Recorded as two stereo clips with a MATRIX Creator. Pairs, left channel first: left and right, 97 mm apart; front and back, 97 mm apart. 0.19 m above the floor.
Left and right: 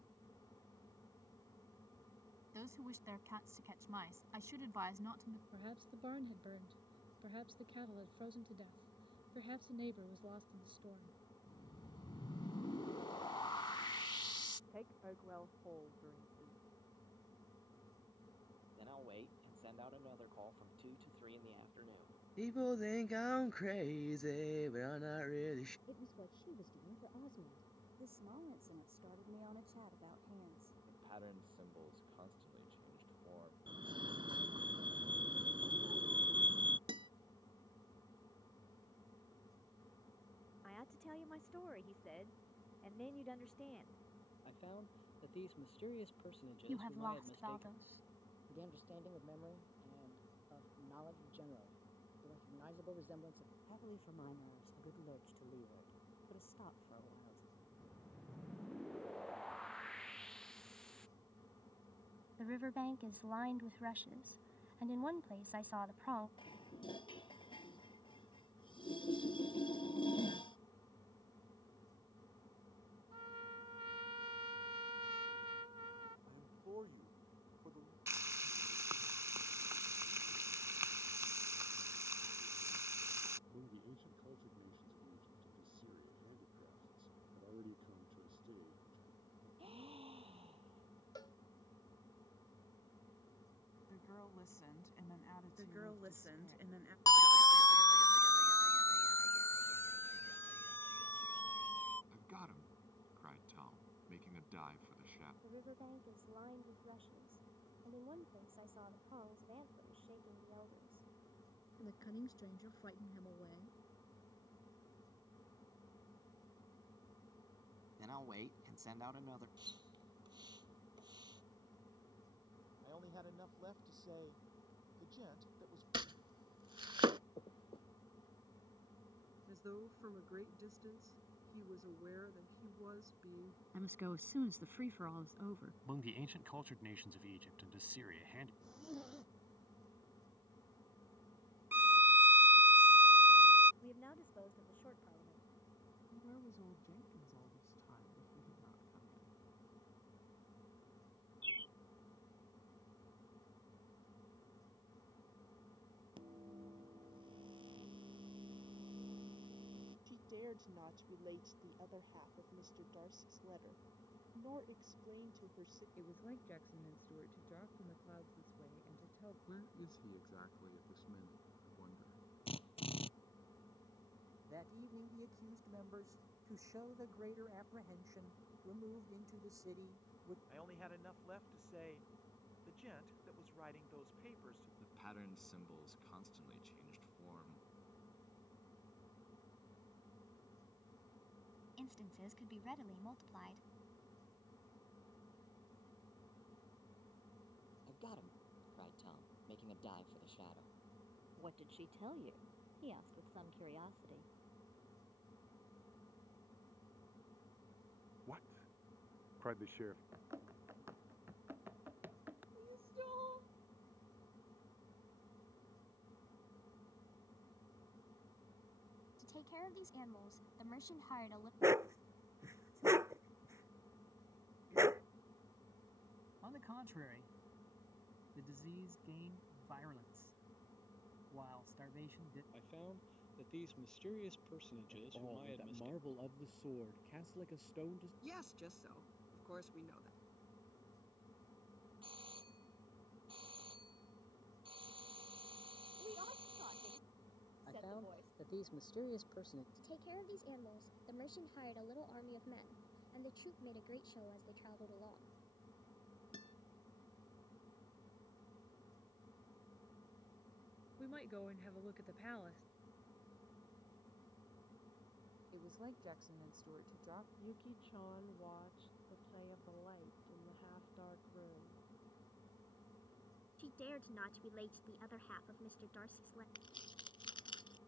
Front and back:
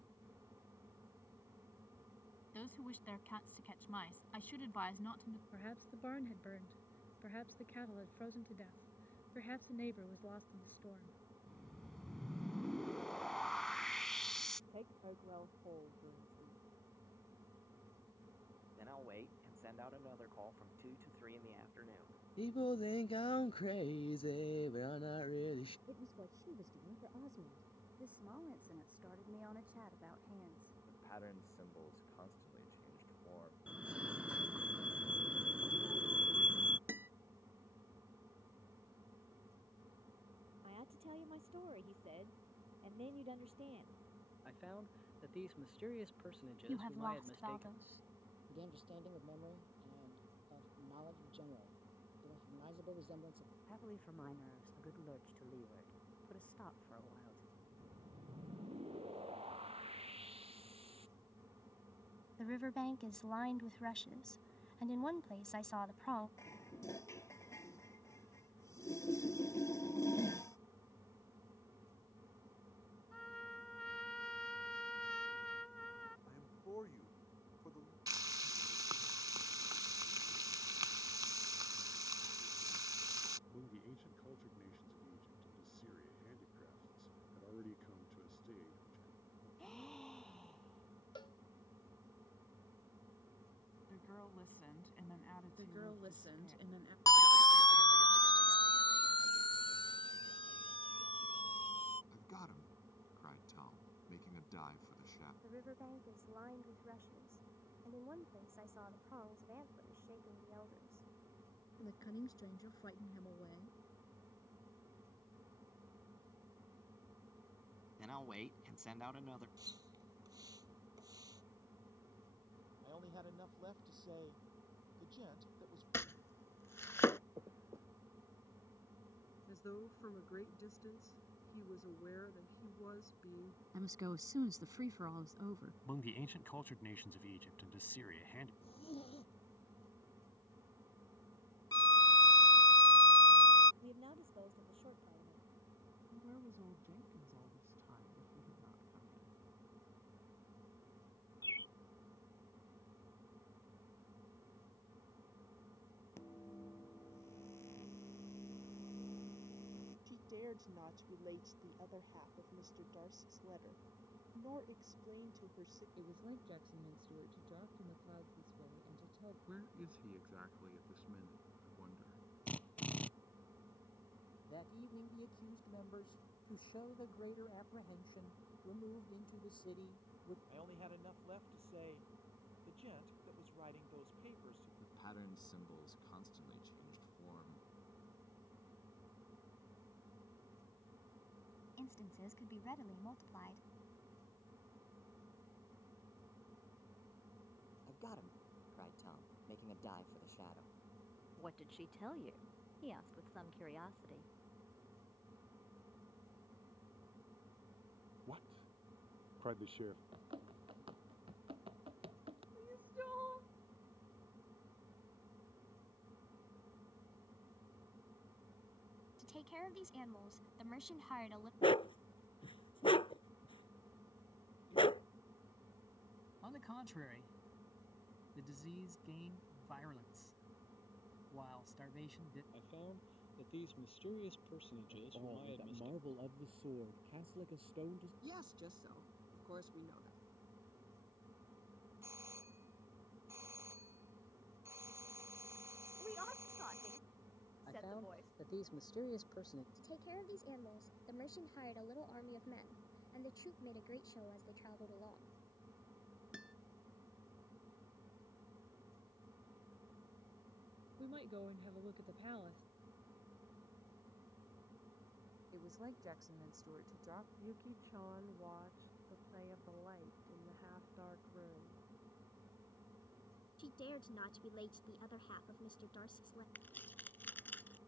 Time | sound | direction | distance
2.5 | a woman speaking | 60° right | ?
5.5 | a woman speaking | 70° right | ?
11.5 | a whoosh | 85° left | ?
14.7 | a woman speaking | 165° right | ?
18.8 | a man speaking | 115° right | ?
22.4 | singing | 5° left | ?
25.9 | a woman speaking | 125° left | ?
28.0 | a woman speaking | 105° right | ?
30.9 | a man speaking | 60° right | ?
33.7 | a fire alarm | 100° right | ?
36.9 | a guitar | 115° right | ?
40.6 | a woman speaking | 175° left | ?
44.5 | a man speaking | 95° left | ?
46.7 | a woman speaking | 135° right | ?
48.5 | a man speaking | 165° right | ?
53.7 | a woman speaking | 75° left | ?
57.5 | a whoosh | 175° left | ?
62.4 | a woman speaking | 65° right | ?
66.4 | dishes clattering | 60° left | ?
73.1 | a trumpet | 80° right | ?
76.3 | a man speaking | 60° right | ?
78.1 | frying | 145° right | ?
83.5 | a man speaking | 85° right | ?
89.6 | a gasp | 85° right | ?
91.2 | a cowbell | 40° left | ?
93.9 | a woman speaking | 60° left | ?
95.6 | a woman speaking | 155° right | ?
97.1 | a siren | 45° left | ?
102.1 | a man speaking | 25° right | ?
105.4 | a woman speaking | 115° right | ?
111.8 | a woman speaking | 45° left | ?
118.0 | a man speaking | 100° right | ?
119.6 | a splash | 130° right | ?
122.8 | a man speaking | 140° right | ?
125.9 | chopping | 60° right | ?
127.4 | a dropped coin | 120° left | ?
129.5 | a woman speaking | 45° right | ?
133.7 | a woman speaking | 145° right | ?
135.8 | a man speaking | 40° right | ?
138.6 | a zipper | 10° right | ?
141.7 | a violin | 30° right | ?
143.8 | a woman speaking | 160° left | ?
146.1 | a woman speaking | 130° left | ?
151.4 | a bird | 55° right | ?
156.2 | a microwave | 60° right | ?
160.1 | a woman speaking | 135° right | ?
166.0 | a woman speaking | 160° left | ?
169.5 | a man speaking | 105° left | ?
172.5 | a drill | 75° left | ?
174.5 | a man speaking | 35° right | ?
180.5 | a man speaking | 175° right | ?
184.8 | a man speaking | 5° left | ?
191.8 | a woman speaking | 5° right | ?
197.9 | a man speaking | 60° left | ?
201.4 | a woman speaking | 90° right | ?
208.3 | a man speaking | 155° right | ?
210.1 | running footsteps | 150° right | ?
212.6 | crying | 105° right | ?
219.2 | a woman speaking | 95° left | ?
221.6 | a dog barking | 30° right | ?
226.4 | a man speaking | 90° right | ?
232.5 | a man speaking | 5° left | ?
234.9 | a man speaking | straight behind | ?
238.2 | a woman speaking | 175° right | ?
242.0 | a doorbell | 115° right | ?
246.0 | a woman speaking | 90° right | ?
247.7 | a man speaking | 45° left | ?
249.8 | a woman speaking | 50° left | ?
256.3 | a guitar | 100° left | ?
261.0 | a woman speaking | 175° left | ?
265.5 | a woman speaking | 130° right | ?
267.4 | a woman speaking | 120° left | ?
273.6 | a woman speaking | 15° left | ?
276.6 | keys jangling | 70° left | ?